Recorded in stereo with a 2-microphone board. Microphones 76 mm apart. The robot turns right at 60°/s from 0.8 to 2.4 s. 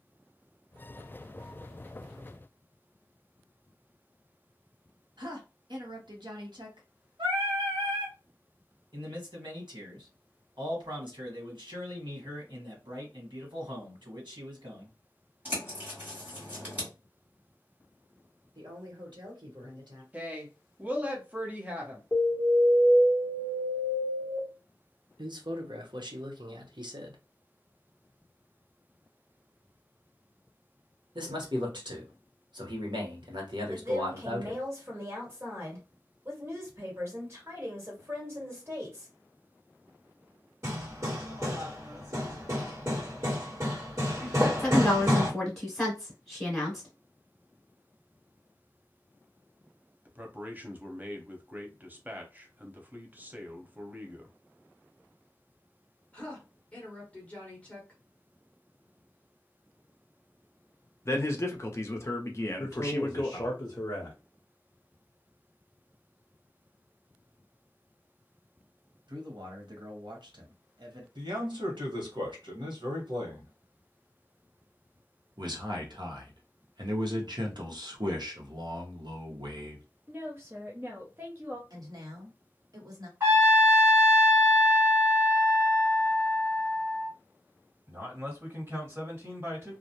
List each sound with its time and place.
5.2 s a woman speaking: 75° right (ahead or behind), 1.0 m
7.2 s singing: 80° right, 1.2 m
8.9 s a man speaking: 85° right, 1.3 m
15.4 s a bird: 25° right (ahead or behind), 1.5 m
18.6 s a woman speaking: 75° right (ahead or behind), 1.2 m
20.1 s a woman speaking: 20° right (ahead or behind), 0.8 m
22.1 s an alarm: 5° right (ahead or behind), 1.2 m
25.2 s a man speaking: 75° right (ahead or behind), 0.6 m
31.1 s a man speaking: 80° right, 1.0 m
33.7 s a woman speaking: 35° right (ahead or behind), 1.4 m
40.6 s hammering: 35° right (ahead or behind), 1.4 m
44.6 s a woman speaking: 5° left (ahead or behind), 0.7 m
50.0 s a man speaking: 20° right (ahead or behind), 0.6 m
56.1 s a woman speaking: 15° left (ahead or behind), 0.9 m
61.0 s a man speaking: 35° left (ahead or behind), 0.6 m
62.6 s a man speaking: 45° left (ahead or behind), 0.7 m
69.1 s a man speaking: 75° right (ahead or behind), 1.0 m
71.2 s a man speaking: 85° right, 1.2 m
75.4 s a man speaking: 70° right (ahead or behind), 0.8 m
80.1 s a woman speaking: 30° right (ahead or behind), 0.6 m
81.7 s a woman speaking: 55° right (ahead or behind), 1.2 m
83.2 s a trumpet: 35° right (ahead or behind), 1.2 m
87.9 s a man speaking: 35° right (ahead or behind), 1.6 m